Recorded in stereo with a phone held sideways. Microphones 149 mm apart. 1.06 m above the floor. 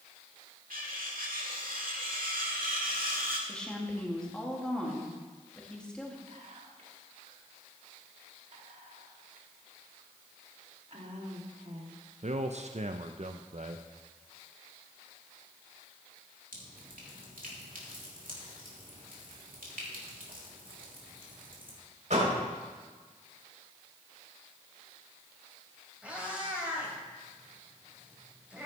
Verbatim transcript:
The champagne was all gone, but he still They all stammer, don't they?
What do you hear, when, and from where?
0.7 s cutlery clinking: 85° right, 1.7 m
3.5 s a woman speaking: 10° left (ahead or behind), 2 m
6.3 s whispering: 55° right (ahead or behind), 2.5 m
12.2 s a man speaking: 55° right (ahead or behind), 0.5 m
16.5 s dripping: 75° right (ahead or behind), 3 m
22.1 s a door slam: 60° right (ahead or behind), 3.5 m
26.0 s a cat meowing: 10° right (ahead or behind), 3 m